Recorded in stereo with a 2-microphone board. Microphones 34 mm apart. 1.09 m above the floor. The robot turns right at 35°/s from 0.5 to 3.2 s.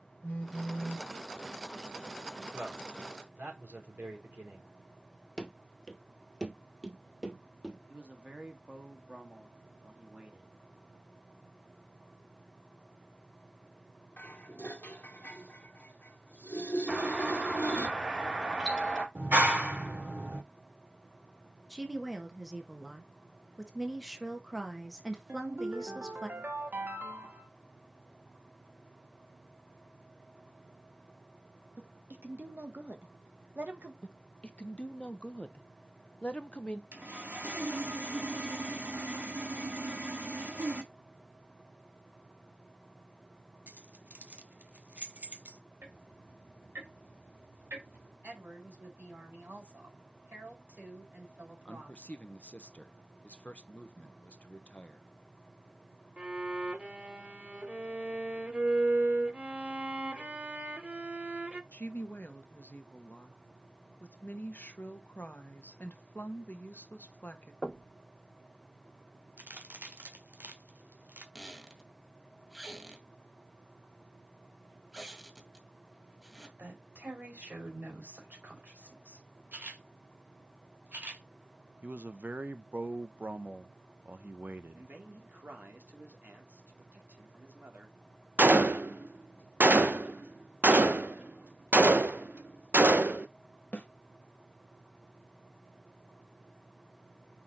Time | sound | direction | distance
0.2 | a phone buzzing | 60° left (ahead or behind) | 3.5 m
2.5 | a man speaking | 55° right (ahead or behind) | 3.5 m
5.4 | running footsteps | 20° left (ahead or behind) | 1.1 m
7.9 | a man speaking | 35° right (ahead or behind) | 2.0 m
14.2 | dishes clattering | 65° left (ahead or behind) | 1.5 m
16.9 | a doorbell | 25° right (ahead or behind) | 4 m
19.1 | a clap | 50° right (ahead or behind) | 3 m
21.7 | a woman speaking | 10° right (ahead or behind) | 1.3 m
25.3 | a ringtone | 65° right (ahead or behind) | 1.4 m
31.8 | a woman speaking | 60° right (ahead or behind) | 1.3 m
34.0 | a woman speaking | 30° left (ahead or behind) | 0.6 m
36.9 | sawing | 65° right (ahead or behind) | 1.9 m
43.7 | keys jangling | 50° right (ahead or behind) | 1.1 m
45.8 | ticking | 75° right (ahead or behind) | 2 m
48.2 | a woman speaking | 75° right (ahead or behind) | 4.5 m
51.6 | a man speaking | 40° left (ahead or behind) | 1.0 m
56.2 | a violin | 35° right (ahead or behind) | 0.9 m
61.7 | a woman speaking | 60° left (ahead or behind) | 1.3 m
67.6 | knocking | 25° left (ahead or behind) | 0.9 m
69.4 | a crack | 65° right (ahead or behind) | 1.6 m
71.3 | a squeak | 10° right (ahead or behind) | 1.9 m
76.6 | a woman speaking | 70° right (ahead or behind) | 4.5 m
79.5 | a camera shutter | 70° right (ahead or behind) | 1.9 m
81.8 | a man speaking | 60° right (ahead or behind) | 0.7 m
84.7 | a man speaking | 85° right | 2.5 m
88.4 | a gunshot | 65° right (ahead or behind) | 0.7 m
93.7 | a snare drum | 45° left (ahead or behind) | 1.0 m